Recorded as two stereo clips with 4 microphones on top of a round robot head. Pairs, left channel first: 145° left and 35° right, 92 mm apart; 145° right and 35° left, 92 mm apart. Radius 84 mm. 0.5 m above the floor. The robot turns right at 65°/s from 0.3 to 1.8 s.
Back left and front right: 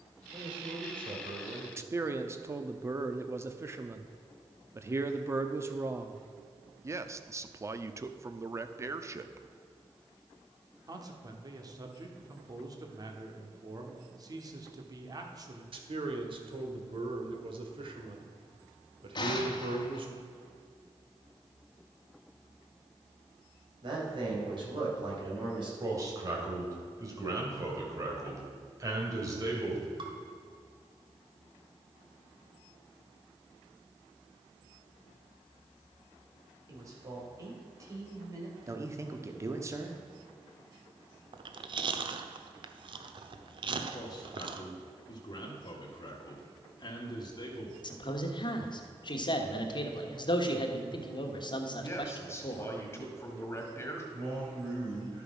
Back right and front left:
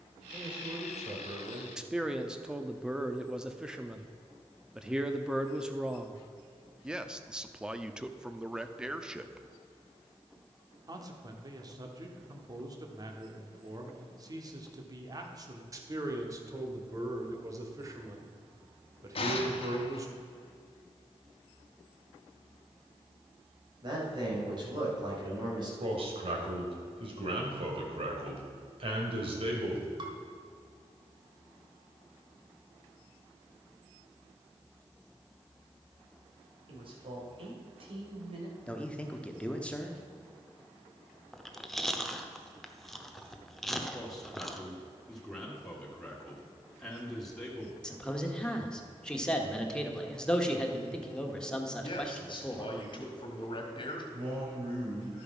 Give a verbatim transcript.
Experience told the bird it was a fisherman, but here the bird was wrong. Yes, the supply you took from the wrecked airship. Consequently, a subject composed of matter and form ceases to be actual. Experience told the bird it was a fisherman, but here the bird was... That thing which looked like an enormous... Frost crackled, his grandfather crackled, and as they both... It was full eighteen minutes. Don't you think we could do it, sir? Frost crackled, his grandfather crackled, and as they both... Suppose it has, she said meditatively, as though she had been thinking over some such yes, question before. Yes, the supply you took from the wrecked air. Wrong room.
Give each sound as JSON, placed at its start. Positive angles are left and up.
{"t": 0.3, "sound": "a man speaking", "azimuth_deg": -55, "distance_m": 3.0}
{"t": 1.8, "sound": "a man speaking", "azimuth_deg": -45, "distance_m": 0.7}
{"t": 6.8, "sound": "a man speaking", "azimuth_deg": -40, "distance_m": 0.7}
{"t": 10.9, "sound": "a man speaking", "azimuth_deg": 0, "distance_m": 1.4}
{"t": 15.7, "sound": "a man speaking", "azimuth_deg": -20, "distance_m": 1.6}
{"t": 19.1, "sound": "an explosion", "azimuth_deg": -170, "distance_m": 1.0}
{"t": 23.8, "sound": "a man speaking", "azimuth_deg": -5, "distance_m": 3.5}
{"t": 25.8, "sound": "a man speaking", "azimuth_deg": 20, "distance_m": 2.5}
{"t": 30.0, "sound": "dishes clattering", "azimuth_deg": 0, "distance_m": 1.6}
{"t": 36.7, "sound": "a man speaking", "azimuth_deg": 15, "distance_m": 3.0}
{"t": 38.7, "sound": "a man speaking", "azimuth_deg": -75, "distance_m": 1.0}
{"t": 41.3, "sound": "chewing", "azimuth_deg": -60, "distance_m": 0.8}
{"t": 43.9, "sound": "a man speaking", "azimuth_deg": 130, "distance_m": 1.8}
{"t": 47.8, "sound": "a man speaking", "azimuth_deg": 135, "distance_m": 1.4}
{"t": 51.8, "sound": "a man speaking", "azimuth_deg": -150, "distance_m": 1.8}
{"t": 54.1, "sound": "a man speaking", "azimuth_deg": 20, "distance_m": 3.5}